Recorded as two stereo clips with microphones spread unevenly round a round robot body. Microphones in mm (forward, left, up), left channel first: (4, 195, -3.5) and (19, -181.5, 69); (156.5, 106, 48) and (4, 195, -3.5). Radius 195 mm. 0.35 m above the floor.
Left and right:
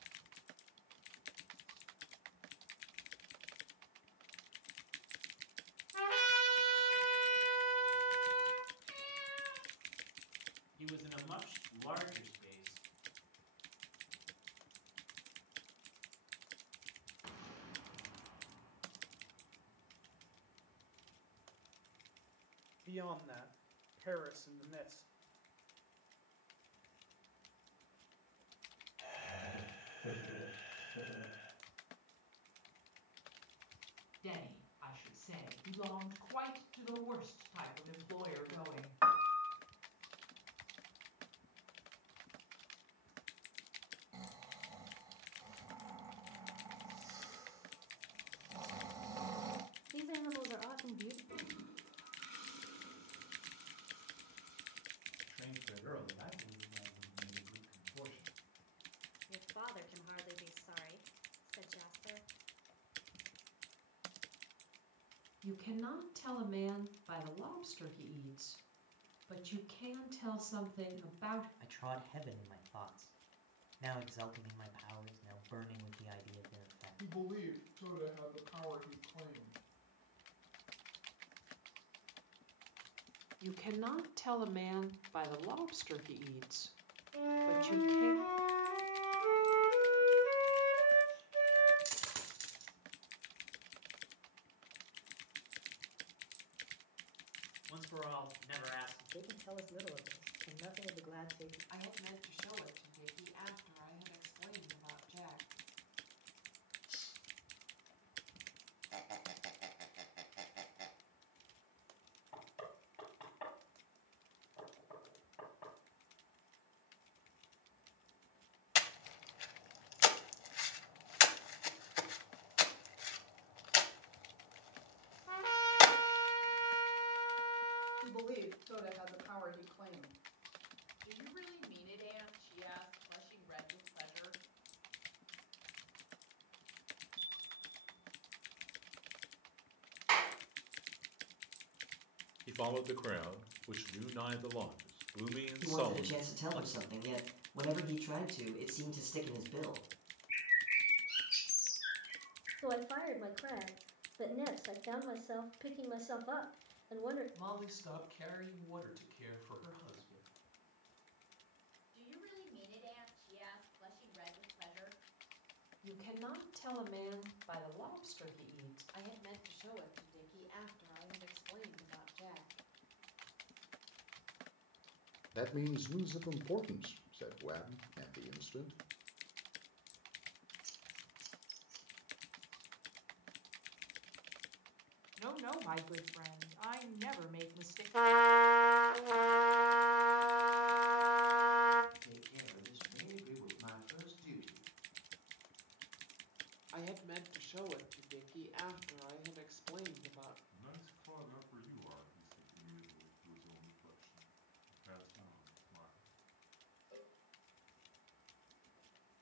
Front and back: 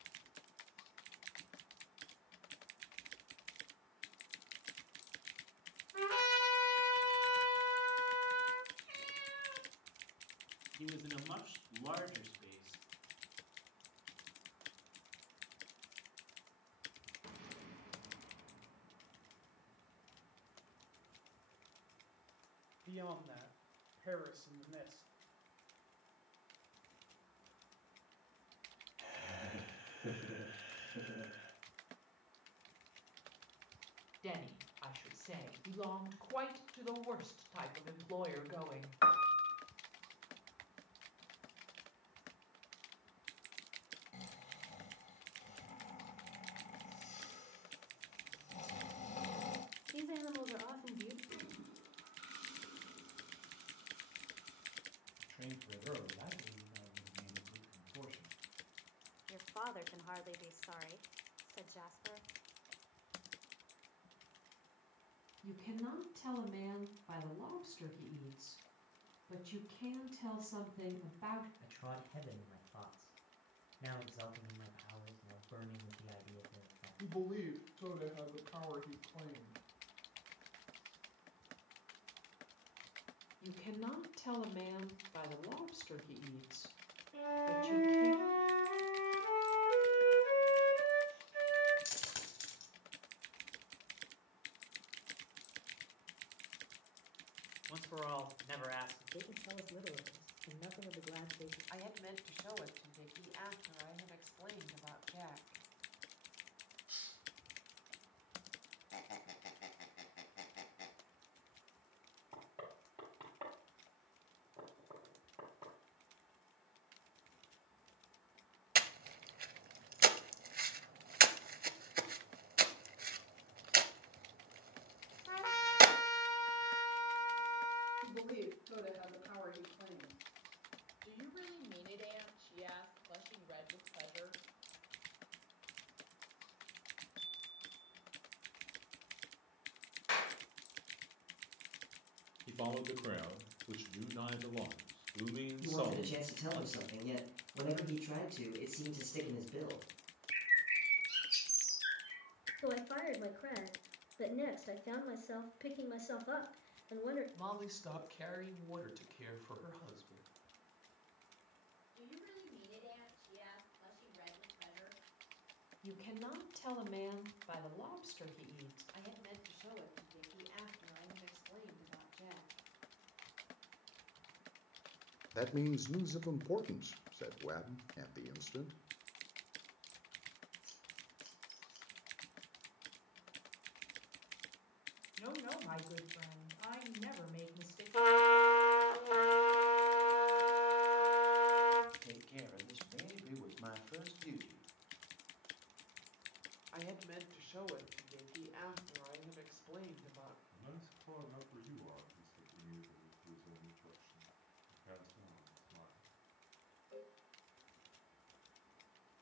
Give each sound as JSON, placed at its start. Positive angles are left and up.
{"t": 5.9, "sound": "a trumpet", "azimuth_deg": 165, "distance_m": 3.5}
{"t": 8.8, "sound": "a cat meowing", "azimuth_deg": 155, "distance_m": 2.5}
{"t": 10.8, "sound": "a man speaking", "azimuth_deg": 95, "distance_m": 3.5}
{"t": 17.2, "sound": "an explosion", "azimuth_deg": 170, "distance_m": 2.0}
{"t": 22.9, "sound": "a man speaking", "azimuth_deg": 180, "distance_m": 1.0}
{"t": 29.0, "sound": "laughter", "azimuth_deg": 90, "distance_m": 3.5}
{"t": 34.2, "sound": "a woman speaking", "azimuth_deg": 75, "distance_m": 2.0}
{"t": 39.0, "sound": "a piano", "azimuth_deg": 0, "distance_m": 1.1}
{"t": 44.1, "sound": "snoring", "azimuth_deg": 5, "distance_m": 0.6}
{"t": 49.9, "sound": "a woman speaking", "azimuth_deg": 145, "distance_m": 1.2}
{"t": 51.3, "sound": "a toilet flushing", "azimuth_deg": 165, "distance_m": 1.8}
{"t": 55.2, "sound": "a man speaking", "azimuth_deg": 130, "distance_m": 2.5}
{"t": 59.3, "sound": "a woman speaking", "azimuth_deg": 60, "distance_m": 1.0}
{"t": 65.4, "sound": "a woman speaking", "azimuth_deg": -150, "distance_m": 2.5}
{"t": 71.6, "sound": "a man speaking", "azimuth_deg": -95, "distance_m": 1.3}
{"t": 77.0, "sound": "a woman speaking", "azimuth_deg": 65, "distance_m": 3.0}
{"t": 83.4, "sound": "a woman speaking", "azimuth_deg": -85, "distance_m": 0.9}
{"t": 87.1, "sound": "a flute", "azimuth_deg": 135, "distance_m": 5.5}
{"t": 91.8, "sound": "a dropped coin", "azimuth_deg": -25, "distance_m": 1.6}
{"t": 97.7, "sound": "a man speaking", "azimuth_deg": 65, "distance_m": 1.6}
{"t": 99.1, "sound": "a man speaking", "azimuth_deg": 30, "distance_m": 1.3}
{"t": 101.7, "sound": "a woman speaking", "azimuth_deg": 60, "distance_m": 2.5}
{"t": 106.9, "sound": "a hiss", "azimuth_deg": 75, "distance_m": 1.1}
{"t": 108.9, "sound": "a squeak", "azimuth_deg": -25, "distance_m": 0.8}
{"t": 112.3, "sound": "knocking", "azimuth_deg": 90, "distance_m": 5.5}
{"t": 118.8, "sound": "breathing", "azimuth_deg": 115, "distance_m": 0.6}
{"t": 125.3, "sound": "a trumpet", "azimuth_deg": 55, "distance_m": 1.3}
{"t": 128.0, "sound": "a woman speaking", "azimuth_deg": 175, "distance_m": 4.5}
{"t": 131.0, "sound": "a woman speaking", "azimuth_deg": 115, "distance_m": 1.9}
{"t": 137.2, "sound": "a chime", "azimuth_deg": -40, "distance_m": 1.5}
{"t": 140.1, "sound": "a clap", "azimuth_deg": -55, "distance_m": 1.2}
{"t": 142.5, "sound": "a man speaking", "azimuth_deg": 175, "distance_m": 1.1}
{"t": 145.6, "sound": "a man speaking", "azimuth_deg": -170, "distance_m": 4.0}
{"t": 150.3, "sound": "a bird", "azimuth_deg": 80, "distance_m": 4.5}
{"t": 152.6, "sound": "a woman speaking", "azimuth_deg": 0, "distance_m": 1.3}
{"t": 157.3, "sound": "a woman speaking", "azimuth_deg": 65, "distance_m": 2.5}
{"t": 161.9, "sound": "a woman speaking", "azimuth_deg": 180, "distance_m": 6.0}
{"t": 165.8, "sound": "a woman speaking", "azimuth_deg": 25, "distance_m": 2.0}
{"t": 168.9, "sound": "a woman speaking", "azimuth_deg": 160, "distance_m": 2.0}
{"t": 175.3, "sound": "a man speaking", "azimuth_deg": 55, "distance_m": 0.9}
{"t": 180.6, "sound": "scissors", "azimuth_deg": -150, "distance_m": 1.2}
{"t": 185.2, "sound": "a woman speaking", "azimuth_deg": -70, "distance_m": 1.1}
{"t": 187.9, "sound": "a trumpet", "azimuth_deg": 20, "distance_m": 1.0}
{"t": 191.9, "sound": "a woman speaking", "azimuth_deg": 65, "distance_m": 2.0}
{"t": 196.7, "sound": "a woman speaking", "azimuth_deg": -170, "distance_m": 1.3}
{"t": 200.5, "sound": "a man speaking", "azimuth_deg": 145, "distance_m": 2.5}
{"t": 206.9, "sound": "a cowbell", "azimuth_deg": 170, "distance_m": 3.0}